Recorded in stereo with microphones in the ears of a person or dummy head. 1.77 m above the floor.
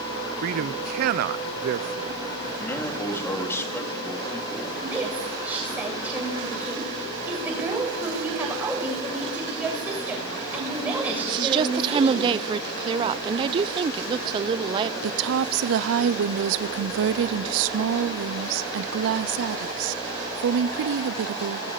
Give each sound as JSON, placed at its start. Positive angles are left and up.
{"t": 0.4, "sound": "a man speaking", "side_deg": -55, "distance_m": 0.9}
{"t": 2.6, "sound": "a man speaking", "side_deg": 15, "distance_m": 4.0}
{"t": 4.8, "sound": "a woman speaking", "side_deg": -5, "distance_m": 7.5}
{"t": 11.3, "sound": "a woman speaking", "side_deg": -30, "distance_m": 0.9}
{"t": 15.0, "sound": "a woman speaking", "side_deg": -75, "distance_m": 0.7}